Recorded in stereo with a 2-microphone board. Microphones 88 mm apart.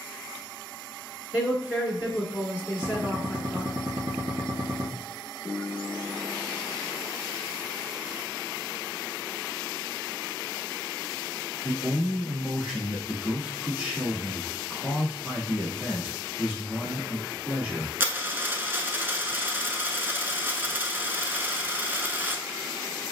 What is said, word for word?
They looked very biblical as they set off my car. The only emotion that the ghost could show me caused by the event was one of pleasure.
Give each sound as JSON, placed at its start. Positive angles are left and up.
{"t": 1.3, "sound": "a woman speaking", "side_deg": -20, "distance_m": 1.7}
{"t": 2.8, "sound": "a gunshot", "side_deg": -60, "distance_m": 1.8}
{"t": 11.6, "sound": "a man speaking", "side_deg": -20, "distance_m": 1.1}
{"t": 18.0, "sound": "a dropped coin", "side_deg": -25, "distance_m": 0.5}